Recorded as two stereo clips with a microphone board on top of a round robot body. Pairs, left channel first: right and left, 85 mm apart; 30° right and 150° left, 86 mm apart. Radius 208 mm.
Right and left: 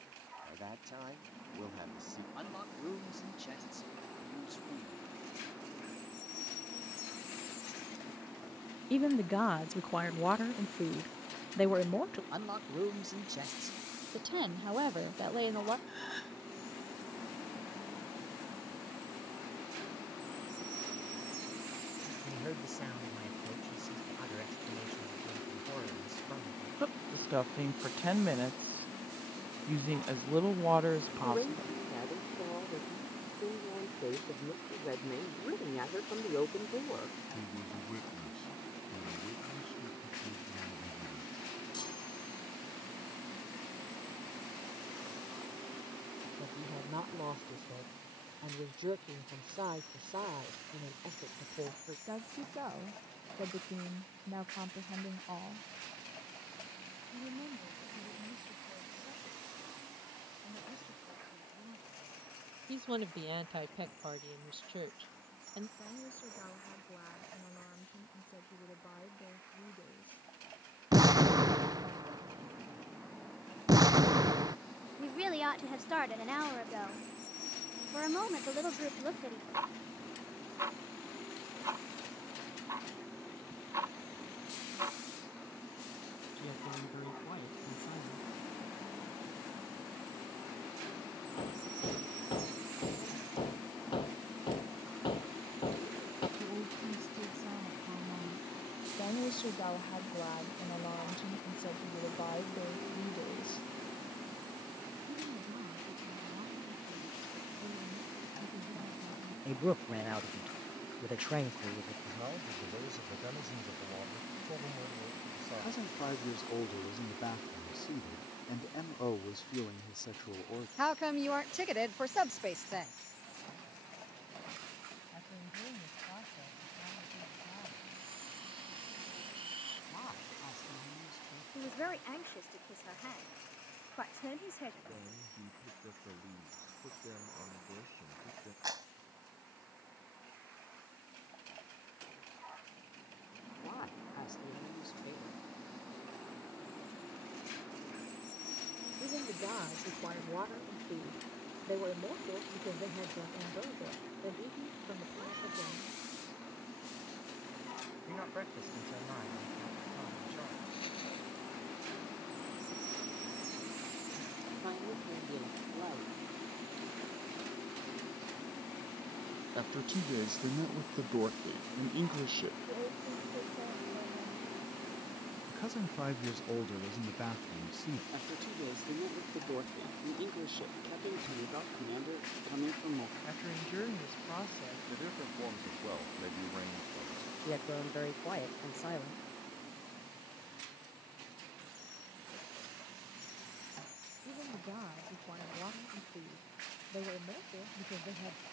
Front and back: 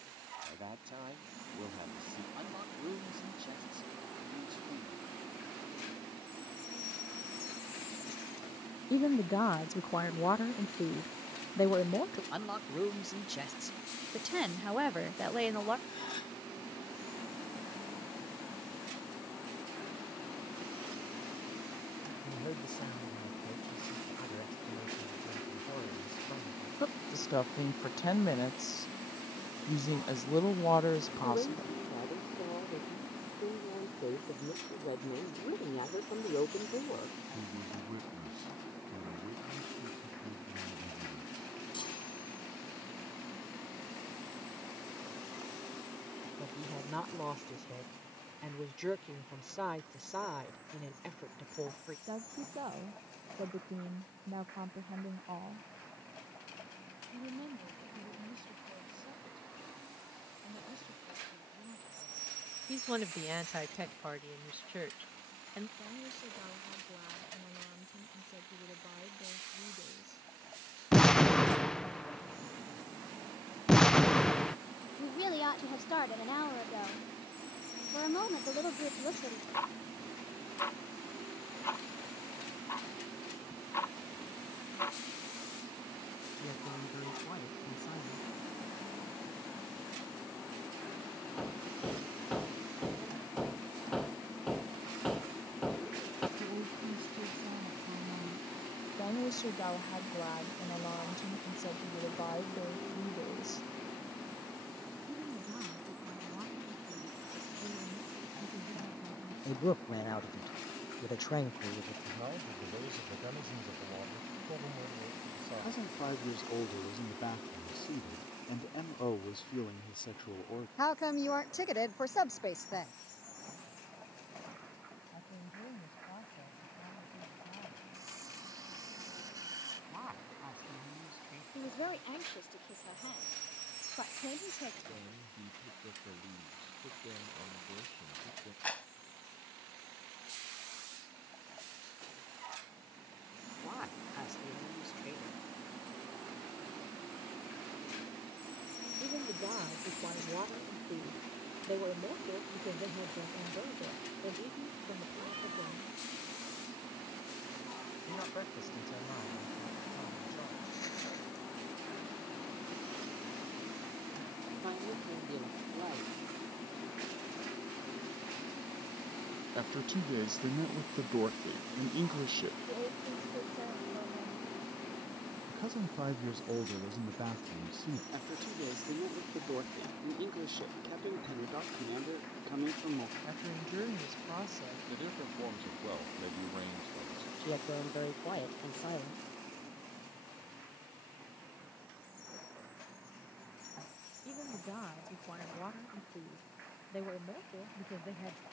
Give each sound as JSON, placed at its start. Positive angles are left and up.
{"t": 0.5, "sound": "a man speaking", "azimuth_deg": 130}
{"t": 2.4, "sound": "a man speaking", "azimuth_deg": 180}
{"t": 8.9, "sound": "a woman speaking", "azimuth_deg": -10}
{"t": 12.3, "sound": "a man speaking", "azimuth_deg": 65}
{"t": 14.1, "sound": "a woman speaking", "azimuth_deg": 70}
{"t": 15.9, "sound": "a gasp", "azimuth_deg": 0}
{"t": 22.2, "sound": "a man speaking", "azimuth_deg": 5}
{"t": 26.8, "sound": "a woman speaking", "azimuth_deg": 20}
{"t": 31.2, "sound": "a woman speaking", "azimuth_deg": -15}
{"t": 37.3, "sound": "a man speaking", "azimuth_deg": -170}
{"t": 41.7, "sound": "a chime", "azimuth_deg": -55}
{"t": 46.4, "sound": "a woman speaking", "azimuth_deg": 65}
{"t": 52.1, "sound": "a woman speaking", "azimuth_deg": 135}
{"t": 57.1, "sound": "a woman speaking", "azimuth_deg": 120}
{"t": 62.7, "sound": "a woman speaking", "azimuth_deg": 75}
{"t": 65.8, "sound": "a woman speaking", "azimuth_deg": -160}
{"t": 70.9, "sound": "an explosion", "azimuth_deg": 55}
{"t": 75.0, "sound": "a woman speaking", "azimuth_deg": 10}
{"t": 79.5, "sound": "ticking", "azimuth_deg": 35}
{"t": 86.4, "sound": "a woman speaking", "azimuth_deg": -70}
{"t": 91.4, "sound": "hammering", "azimuth_deg": -115}
{"t": 96.4, "sound": "a woman speaking", "azimuth_deg": 150}
{"t": 99.0, "sound": "a woman speaking", "azimuth_deg": -75}
{"t": 105.1, "sound": "a woman speaking", "azimuth_deg": 75}
{"t": 109.5, "sound": "a man speaking", "azimuth_deg": 15}
{"t": 112.0, "sound": "a man speaking", "azimuth_deg": 135}
{"t": 115.5, "sound": "a man speaking", "azimuth_deg": -55}
{"t": 120.8, "sound": "a woman speaking", "azimuth_deg": 10}
{"t": 125.1, "sound": "a woman speaking", "azimuth_deg": -25}
{"t": 127.9, "sound": "cutlery clinking", "azimuth_deg": 100}
{"t": 129.9, "sound": "a woman speaking", "azimuth_deg": -135}
{"t": 131.6, "sound": "a man speaking", "azimuth_deg": -25}
{"t": 134.8, "sound": "a man speaking", "azimuth_deg": 145}
{"t": 138.6, "sound": "a clap", "azimuth_deg": 45}
{"t": 143.6, "sound": "a woman speaking", "azimuth_deg": -125}
{"t": 149.0, "sound": "a woman speaking", "azimuth_deg": 145}
{"t": 155.2, "sound": "a cat meowing", "azimuth_deg": 130}
{"t": 158.1, "sound": "a man speaking", "azimuth_deg": 15}
{"t": 160.7, "sound": "crumpling", "azimuth_deg": -75}
{"t": 164.6, "sound": "a woman speaking", "azimuth_deg": 125}
{"t": 169.6, "sound": "a man speaking", "azimuth_deg": 120}
{"t": 172.7, "sound": "a woman speaking", "azimuth_deg": 100}
{"t": 175.5, "sound": "a man speaking", "azimuth_deg": 180}
{"t": 178.1, "sound": "a man speaking", "azimuth_deg": 115}
{"t": 183.2, "sound": "a woman speaking", "azimuth_deg": -165}
{"t": 184.9, "sound": "a man speaking", "azimuth_deg": 135}
{"t": 187.4, "sound": "a woman speaking", "azimuth_deg": -35}
{"t": 194.2, "sound": "a woman speaking", "azimuth_deg": 55}